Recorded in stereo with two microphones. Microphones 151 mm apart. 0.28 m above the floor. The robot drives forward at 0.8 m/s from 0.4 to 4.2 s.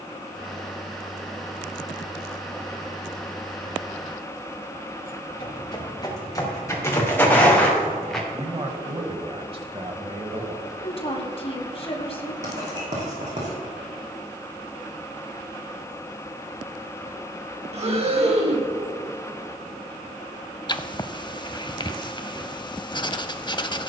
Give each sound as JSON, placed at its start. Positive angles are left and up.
{"t": 5.4, "sound": "footsteps", "side_deg": 35, "distance_m": 3.5}
{"t": 8.3, "sound": "a man speaking", "side_deg": -40, "distance_m": 1.6}
{"t": 10.8, "sound": "a woman speaking", "side_deg": 40, "distance_m": 1.3}
{"t": 12.4, "sound": "writing", "side_deg": -50, "distance_m": 4.0}
{"t": 17.7, "sound": "breathing", "side_deg": -45, "distance_m": 1.8}
{"t": 20.7, "sound": "writing", "side_deg": 30, "distance_m": 0.5}